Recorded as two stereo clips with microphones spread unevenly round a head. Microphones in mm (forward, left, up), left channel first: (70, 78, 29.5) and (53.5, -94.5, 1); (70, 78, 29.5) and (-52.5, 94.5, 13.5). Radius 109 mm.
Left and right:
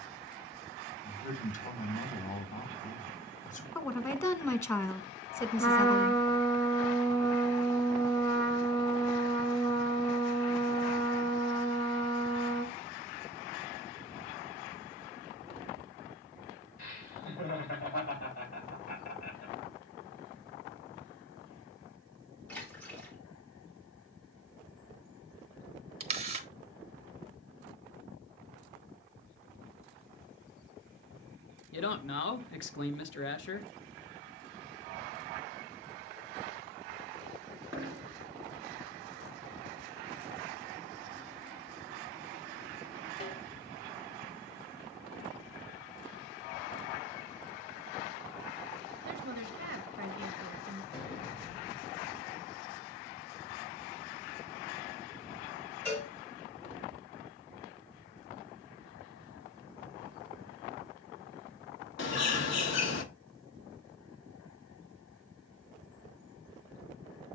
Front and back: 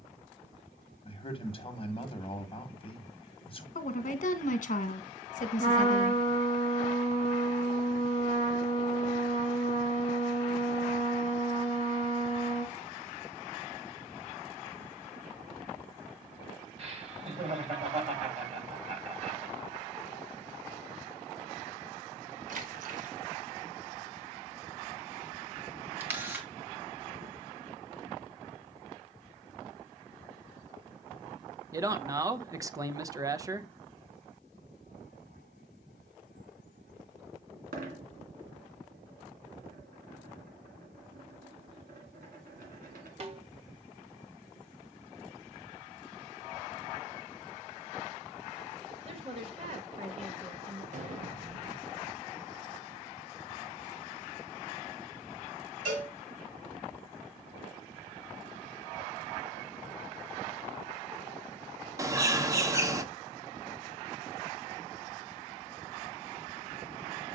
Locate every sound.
1.1 s a man speaking: 35° left, 1.2 m
3.8 s a woman speaking: 5° left, 1.2 m
5.6 s a trumpet: 140° right, 3 m
16.8 s laughter: 140° left, 4.5 m
22.5 s a splash: 170° left, 1.9 m
26.0 s a camera shutter: 120° right, 1.0 m
31.7 s a man speaking: 115° left, 0.8 m
37.7 s a dropped coin: 175° right, 2 m
43.2 s a snare drum: 135° left, 2 m
49.0 s a woman speaking: 135° right, 1.3 m
50.9 s an explosion: 155° left, 3 m
55.9 s a cowbell: 165° left, 4.5 m
62.0 s a bird: 105° left, 1.2 m